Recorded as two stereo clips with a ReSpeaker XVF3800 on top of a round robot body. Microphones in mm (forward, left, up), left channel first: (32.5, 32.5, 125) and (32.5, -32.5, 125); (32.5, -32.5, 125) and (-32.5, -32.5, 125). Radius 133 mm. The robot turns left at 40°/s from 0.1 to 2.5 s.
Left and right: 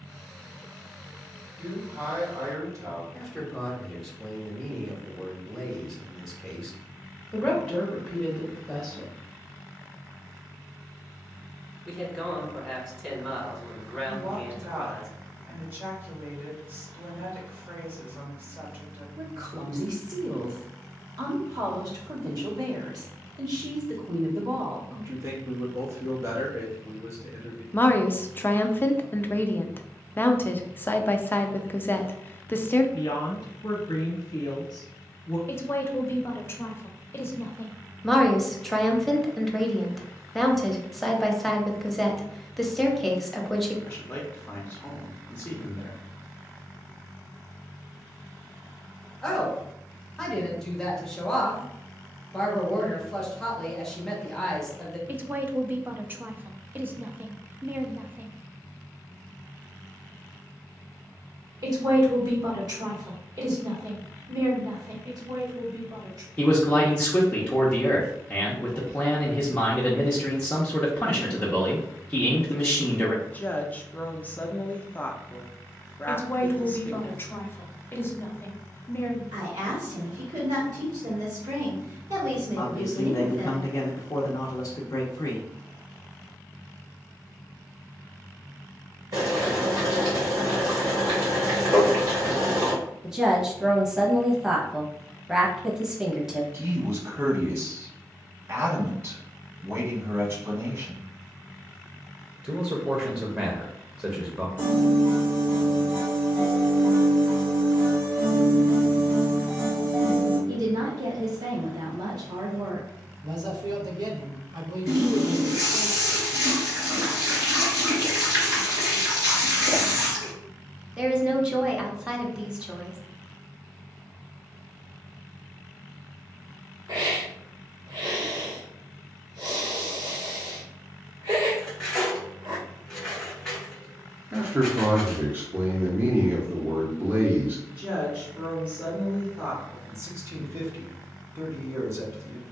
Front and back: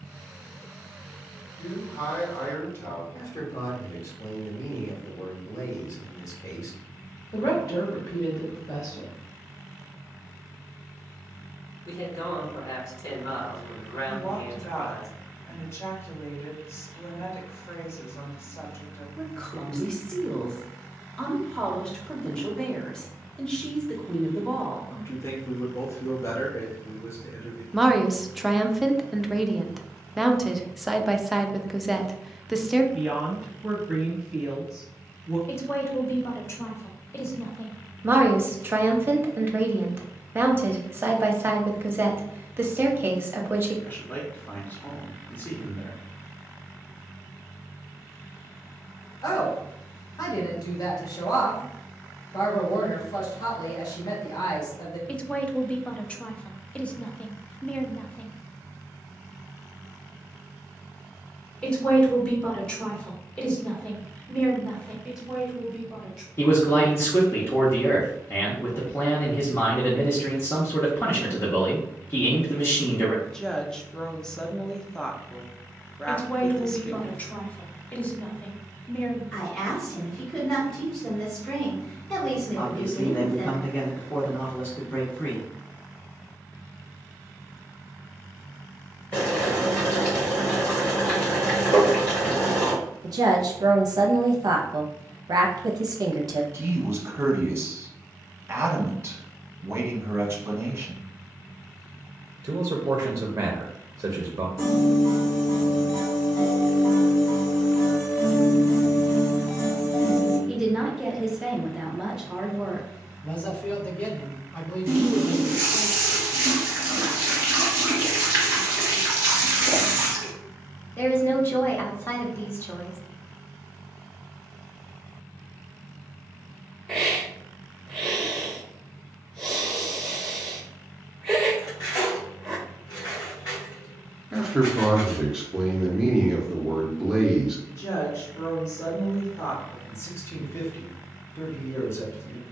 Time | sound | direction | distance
1.6 | a man speaking | 20° right | 1.9 m
3.1 | a man speaking | 5° left | 1.4 m
7.3 | a woman speaking | 5° left | 1.2 m
11.8 | a man speaking | straight ahead | 1.9 m
14.1 | a woman speaking | 35° right | 1.5 m
19.2 | a woman speaking | 80° right | 1.4 m
24.9 | a man speaking | 45° right | 1.2 m
27.7 | a woman speaking | 90° left | 0.5 m
32.9 | a woman speaking | 100° left | 0.8 m
35.5 | a woman speaking | 40° left | 0.7 m
38.0 | a woman speaking | 175° left | 0.8 m
43.8 | a man speaking | 30° left | 0.8 m
49.2 | a woman speaking | 5° left | 1.1 m
55.1 | a woman speaking | 60° right | 0.6 m
61.6 | a woman speaking | 75° right | 1.6 m
65.0 | a woman speaking | 100° right | 1.0 m
66.4 | a man speaking | 20° left | 0.8 m
73.2 | a woman speaking | 65° left | 0.7 m
76.1 | a woman speaking | 50° left | 0.9 m
79.3 | a woman speaking | 80° right | 1.5 m
82.6 | a man speaking | 45° left | 0.5 m
89.1 | boiling | 65° right | 1.1 m
91.7 | tapping | 25° right | 0.8 m
93.0 | a woman speaking | 170° right | 0.6 m
96.5 | a man speaking | 135° right | 1.1 m
102.4 | a man speaking | 150° right | 0.6 m
104.6 | a piano | 30° right | 1.9 m
110.5 | a woman speaking | 100° right | 0.6 m
113.2 | a man speaking | 70° right | 1.0 m
114.9 | a running tap | 130° right | 1.0 m
121.0 | a woman speaking | 20° right | 1.0 m
126.9 | a hiss | 85° right | 1.4 m
131.6 | cutlery clinking | 5° left | 1.8 m
134.3 | a man speaking | 110° right | 0.8 m
137.7 | a woman speaking | 25° right | 1.3 m
139.9 | a man speaking | 45° right | 1.2 m